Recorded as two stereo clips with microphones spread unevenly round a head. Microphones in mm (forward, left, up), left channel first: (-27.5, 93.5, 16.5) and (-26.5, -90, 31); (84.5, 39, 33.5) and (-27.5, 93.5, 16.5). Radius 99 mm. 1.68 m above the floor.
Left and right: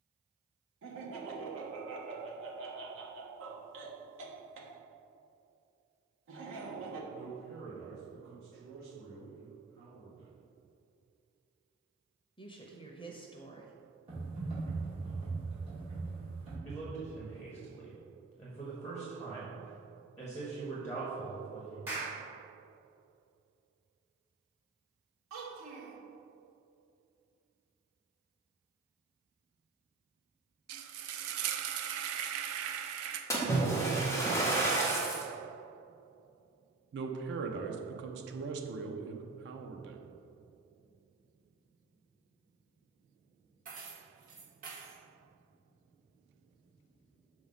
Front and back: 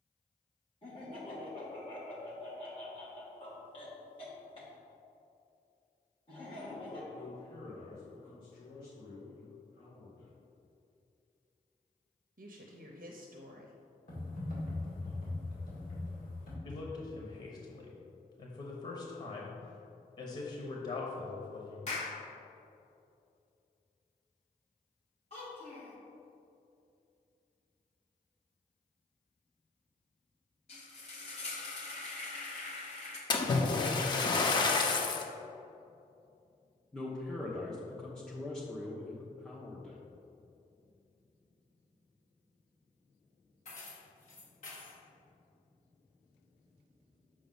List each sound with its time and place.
0.8 s laughter: 85° right, 1.2 m
7.1 s a man speaking: 45° right, 2.0 m
12.4 s a woman speaking: 155° left, 0.6 m
14.1 s typing on a keyboard: 30° right, 2.0 m
16.6 s a man speaking: 10° left, 1.1 m
21.9 s a clap: 10° right, 1.4 m
25.3 s a child speaking: 85° right, 2.0 m
30.7 s frying: 85° right, 0.6 m
33.3 s a splash: 15° left, 0.6 m
36.9 s a man speaking: 110° right, 0.7 m
43.6 s keys jangling: 50° right, 1.4 m